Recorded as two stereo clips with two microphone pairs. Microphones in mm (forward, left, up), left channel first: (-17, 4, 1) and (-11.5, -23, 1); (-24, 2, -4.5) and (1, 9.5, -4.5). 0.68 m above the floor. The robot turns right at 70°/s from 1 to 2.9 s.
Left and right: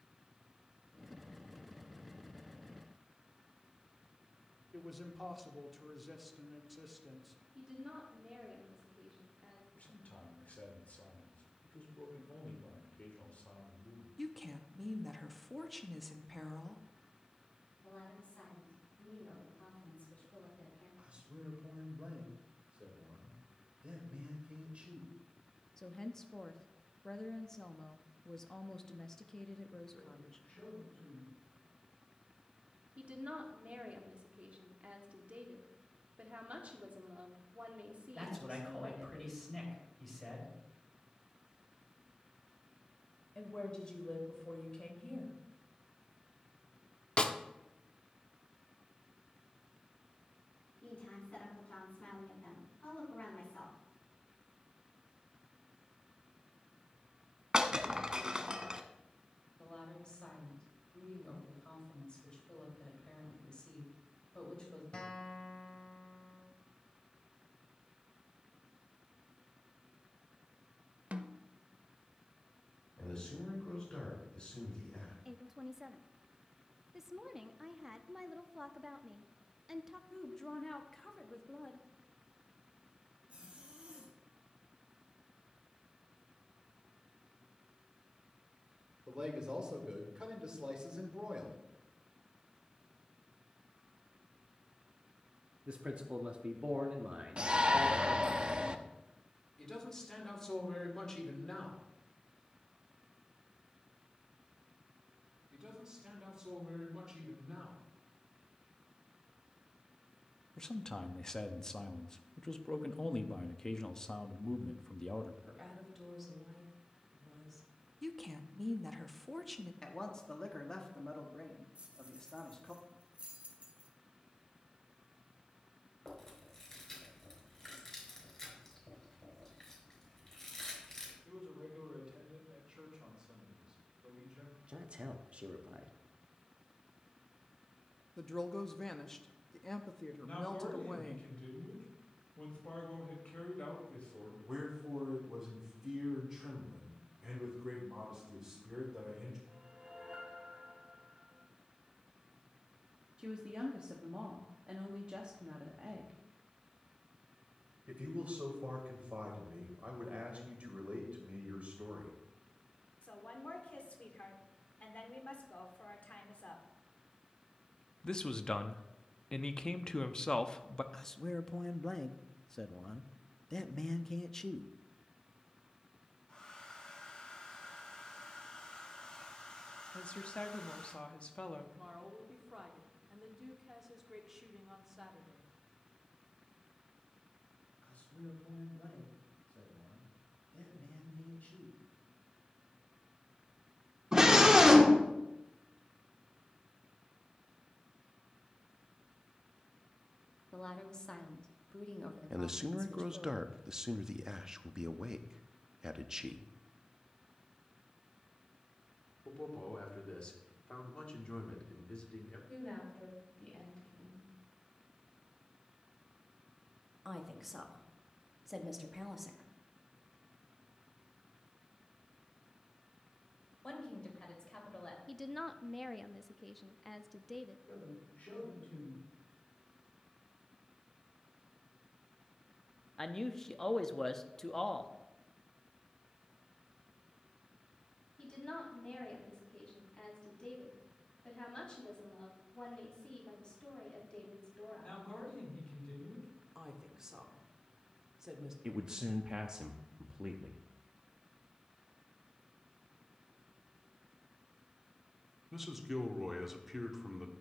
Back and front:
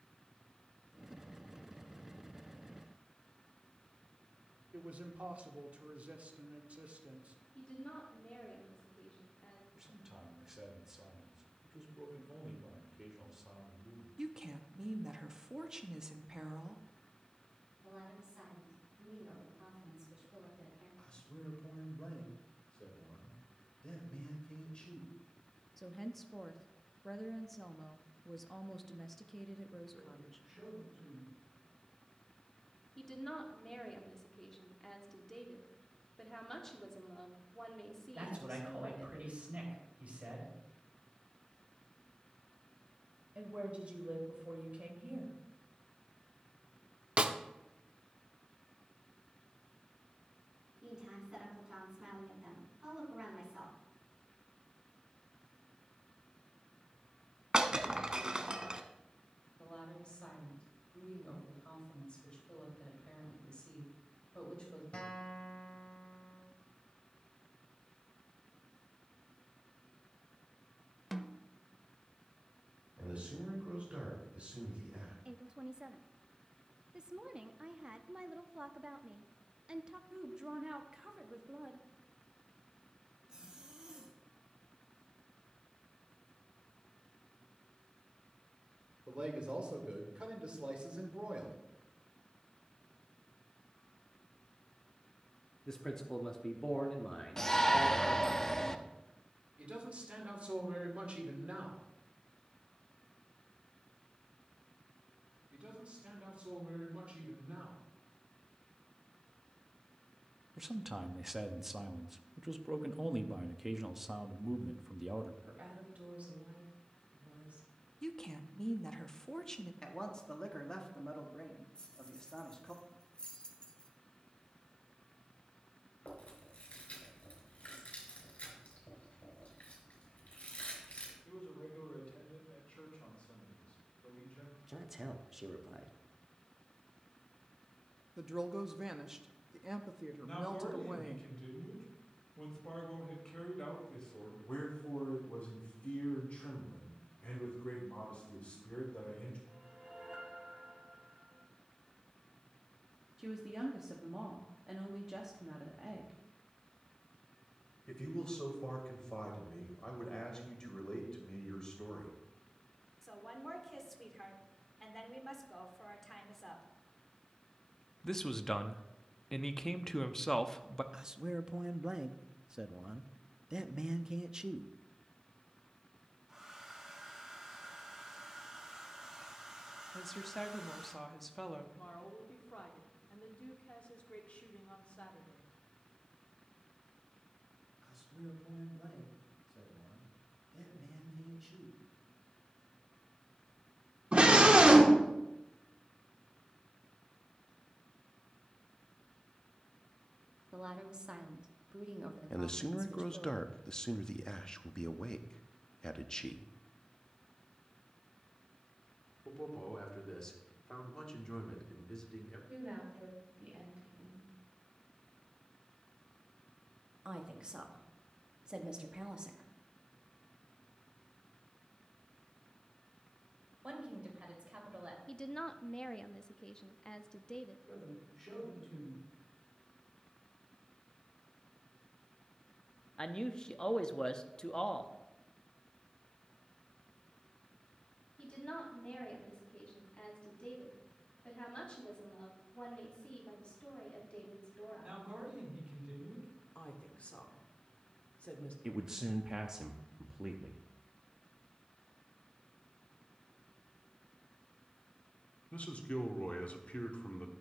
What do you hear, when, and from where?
4.7 s a man speaking: 10° left, 1.2 m
7.5 s a woman speaking: 135° right, 1.4 m
9.7 s a man speaking: 90° left, 2 m
14.2 s a woman speaking: 15° left, 0.8 m
17.8 s a woman speaking: 75° left, 4.5 m
21.0 s a man speaking: 115° right, 2.5 m
25.8 s a woman speaking: 130° left, 0.6 m
29.9 s a man speaking: 80° left, 6 m
33.0 s a woman speaking: 90° right, 1.4 m
38.1 s a man speaking: 20° left, 3.5 m
43.4 s a woman speaking: 45° left, 2.5 m
47.2 s a snare drum: 55° left, 0.6 m
50.8 s a woman speaking: 75° left, 5.5 m
57.5 s breaking glass: 30° right, 0.8 m
59.6 s a woman speaking: 155° left, 3.5 m
64.9 s a guitar: 155° left, 1.7 m
71.1 s a snare drum: 75° right, 0.6 m
73.0 s a man speaking: 45° left, 6 m
75.2 s a woman speaking: 15° right, 0.6 m
80.1 s a woman speaking: 45° left, 1.0 m
83.3 s a zipper: 35° right, 3 m
89.1 s a man speaking: 25° right, 1.9 m
95.7 s a man speaking: 105° right, 0.9 m
97.4 s a shout: 100° right, 0.7 m
99.6 s a man speaking: 35° left, 2.5 m
105.5 s a man speaking: 10° right, 5 m
110.6 s a man speaking: 80° left, 0.7 m
115.4 s a woman speaking: 10° left, 3 m
118.0 s a woman speaking: 170° right, 0.7 m
119.8 s a man speaking: 155° left, 1.3 m
121.8 s keys jangling: 115° right, 1.6 m
126.0 s chewing: 175° left, 4 m
131.2 s a man speaking: 135° right, 4 m
134.6 s a man speaking: 60° right, 0.8 m
138.2 s a woman speaking: 55° left, 0.5 m
140.2 s a man speaking: 135° left, 3.5 m
144.4 s a man speaking: 150° right, 3 m
149.5 s a whoosh: 35° right, 1.9 m
153.2 s a woman speaking: 50° right, 1.0 m
157.9 s a man speaking: 105° right, 2.5 m
163.0 s a woman speaking: 115° left, 1.7 m
168.0 s a man speaking: 140° left, 0.6 m
170.9 s a man speaking: 50° left, 0.5 m
176.3 s a hair dryer: 75° left, 1.5 m
179.9 s a woman speaking: 120° left, 0.8 m
181.7 s a woman speaking: 155° right, 1.4 m
187.8 s a man speaking: 105° left, 3 m
194.1 s a scream: 15° right, 1.8 m
200.5 s a woman speaking: 55° left, 1.0 m
202.3 s a man speaking: 130° right, 0.6 m
209.2 s a man speaking: 140° left, 1.8 m
212.5 s a woman speaking: 50° left, 4 m
217.1 s a woman speaking: straight ahead, 1.0 m
223.6 s a woman speaking: 50° left, 2.5 m
225.1 s a woman speaking: 175° right, 0.5 m
227.7 s a man speaking: 110° left, 6 m
233.0 s a man speaking: 165° left, 0.6 m
238.2 s a woman speaking: 160° left, 3.5 m
244.8 s a man speaking: 60° left, 5 m
246.6 s a woman speaking: 145° right, 1.4 m
248.6 s a man speaking: 35° right, 0.6 m
255.5 s a man speaking: 160° right, 1.3 m